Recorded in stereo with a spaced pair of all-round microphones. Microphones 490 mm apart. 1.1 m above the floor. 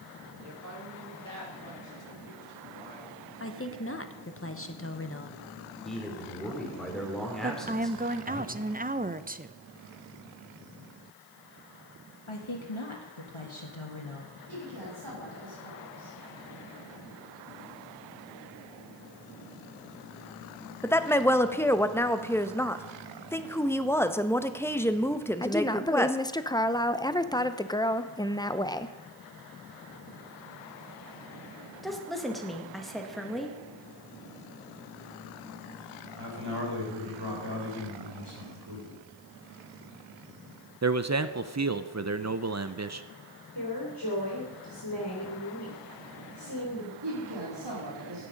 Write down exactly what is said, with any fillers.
I think not, replied Chateau Renaud. He had been worried by their long absence. But I am going out in an hour or two. I think not, replied Chateau Renaud. But that may well appear what now appears not. Think who he was and what occasion moved him to make request. I do not believe Mister Carlyle ever thought of the girl in that way. Just listen to me, I said firmly. Half an hour later, he dropped out again. There was ample field for their noble ambition. Terror, joy, dismay, and relief seemed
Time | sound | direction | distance
0.4 | a woman speaking | 35° right (ahead or behind) | 4 m
3.4 | a woman speaking | 25° left (ahead or behind) | 1.2 m
5.8 | a man speaking | centre (ahead or behind) | 3 m
7.4 | a woman speaking | 20° right (ahead or behind) | 0.6 m
12.3 | a woman speaking | 80° left | 1.6 m
14.5 | a woman speaking | 55° right (ahead or behind) | 7.5 m
20.8 | a woman speaking | 5° left (ahead or behind) | 0.8 m
25.4 | a woman speaking | 10° left (ahead or behind) | 0.7 m
31.8 | a woman speaking | centre (ahead or behind) | 1.9 m
36.2 | a man speaking | 55° right (ahead or behind) | 5 m
40.8 | a man speaking | 35° right (ahead or behind) | 0.6 m
43.5 | a woman speaking | 50° left (ahead or behind) | 3 m
47.0 | a woman speaking | 55° right (ahead or behind) | 3 m